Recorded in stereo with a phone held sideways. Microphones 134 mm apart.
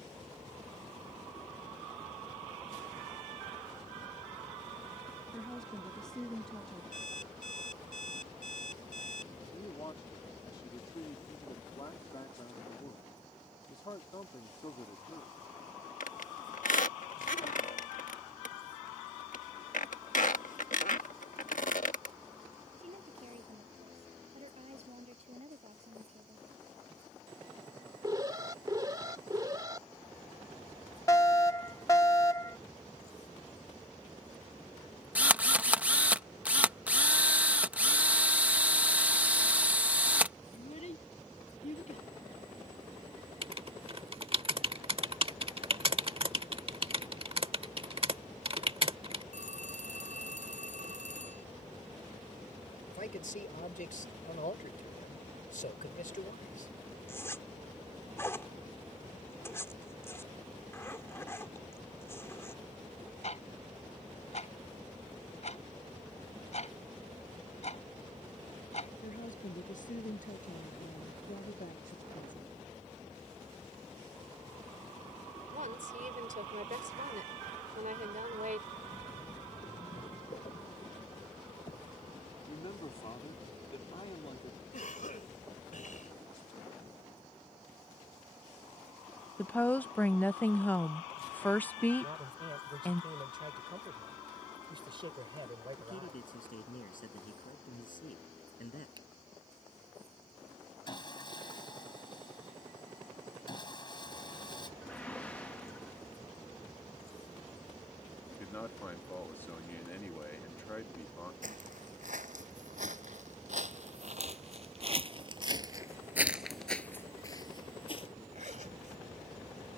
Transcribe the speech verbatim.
Her husband with a soothing touch of it. He watched her as she retreated into the black background of the wood, his heart thumping so that it hurt. She meant to carry them, of course, but her eyes wandered to another box on the table. I could see objects unaltered to him, so could Mister Wise. Her husband, with a soothing touch on her hand, brought her back to the present. Once he even took my best bonnet when I had gone away. Remember, Father, that I am like a... The Poes bring nothing home. First beat, and... came and tried to comfort her. Used to shake her head and wipe her eyes. Katydid, who stayed near, said that he cried in his sleep, and that... Did not find fault with Sonia in any way, and tried to be thoughtful.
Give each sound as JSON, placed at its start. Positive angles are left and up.
{"t": 5.3, "sound": "a woman speaking", "side_deg": 5}
{"t": 6.9, "sound": "an alarm clock", "side_deg": 70}
{"t": 9.5, "sound": "a man speaking", "side_deg": 35}
{"t": 16.0, "sound": "a squeak", "side_deg": 75}
{"t": 22.8, "sound": "a woman speaking", "side_deg": -55}
{"t": 28.0, "sound": "an alarm", "side_deg": -30}
{"t": 31.1, "sound": "a fire alarm", "side_deg": 25}
{"t": 35.1, "sound": "a drill", "side_deg": -10}
{"t": 40.5, "sound": "a child speaking", "side_deg": 55}
{"t": 43.4, "sound": "writing", "side_deg": -45}
{"t": 49.3, "sound": "a phone ringing", "side_deg": -65}
{"t": 52.9, "sound": "a man speaking", "side_deg": 80}
{"t": 57.1, "sound": "a zipper", "side_deg": 20}
{"t": 63.2, "sound": "ticking", "side_deg": 55}
{"t": 69.0, "sound": "a woman speaking", "side_deg": 75}
{"t": 75.5, "sound": "a woman speaking", "side_deg": -75}
{"t": 78.7, "sound": "a splash", "side_deg": 50}
{"t": 82.5, "sound": "a man speaking", "side_deg": 45}
{"t": 84.7, "sound": "a cough", "side_deg": 70}
{"t": 89.4, "sound": "a woman speaking", "side_deg": 10}
{"t": 92.0, "sound": "a man speaking", "side_deg": -35}
{"t": 95.8, "sound": "a man speaking", "side_deg": 90}
{"t": 99.0, "sound": "a finger snap", "side_deg": -35}
{"t": 100.9, "sound": "sawing", "side_deg": 35}
{"t": 104.8, "sound": "a whoosh", "side_deg": 10}
{"t": 108.3, "sound": "a man speaking", "side_deg": 15}
{"t": 111.4, "sound": "footsteps", "side_deg": -75}
{"t": 118.3, "sound": "a zipper", "side_deg": -65}